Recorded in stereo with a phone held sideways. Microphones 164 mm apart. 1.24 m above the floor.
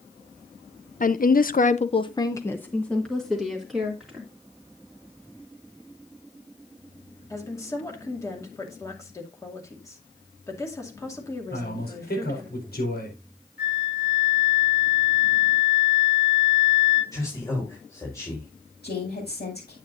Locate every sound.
1.0 s a woman speaking: 55° left (ahead or behind), 0.7 m; by 4.3 s 5° right (ahead or behind), 2.5 m
7.3 s a woman speaking: 20° left (ahead or behind), 2.5 m
11.5 s a man speaking: 75° left (ahead or behind), 4.5 m
13.6 s a flute: 75° left (ahead or behind), 4.5 m
17.1 s a man speaking: 20° left (ahead or behind), 5 m
18.8 s a woman speaking: 90° left, 6.5 m